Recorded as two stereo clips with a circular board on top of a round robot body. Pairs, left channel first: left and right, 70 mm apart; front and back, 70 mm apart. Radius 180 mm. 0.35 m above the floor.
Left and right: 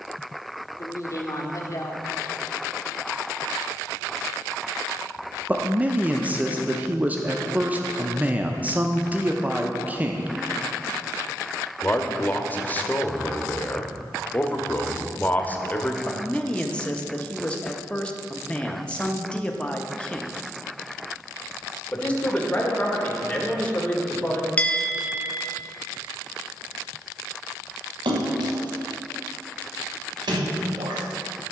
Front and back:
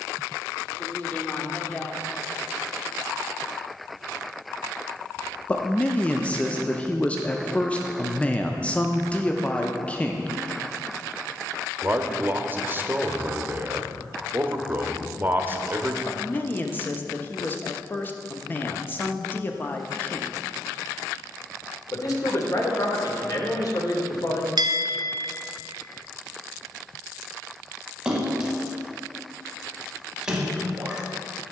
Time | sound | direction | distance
0.8 | a woman speaking | 65° left | 1.5 m
5.5 | a man speaking | 50° right | 0.9 m
11.8 | a man speaking | 140° left | 1.1 m
16.1 | a man speaking | 30° left | 1.1 m
21.9 | a man speaking | 20° left | 1.9 m
24.6 | a bell | 160° left | 0.6 m
28.1 | a splash | 100° right | 1.1 m